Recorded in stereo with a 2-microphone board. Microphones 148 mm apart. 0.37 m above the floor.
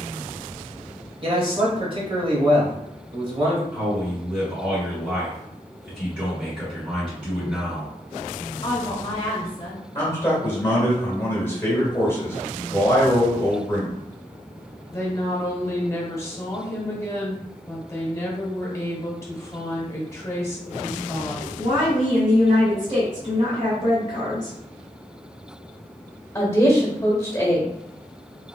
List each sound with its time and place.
1.2 s a man speaking: 40° right (ahead or behind), 1.5 m
3.7 s a man speaking: 5° right (ahead or behind), 1.5 m
8.6 s a woman speaking: 35° left (ahead or behind), 1.2 m
9.9 s a man speaking: 15° left (ahead or behind), 1.6 m
14.9 s a woman speaking: 20° left (ahead or behind), 1.1 m
21.6 s a woman speaking: 45° right (ahead or behind), 1.7 m
26.4 s a woman speaking: 20° left (ahead or behind), 1.2 m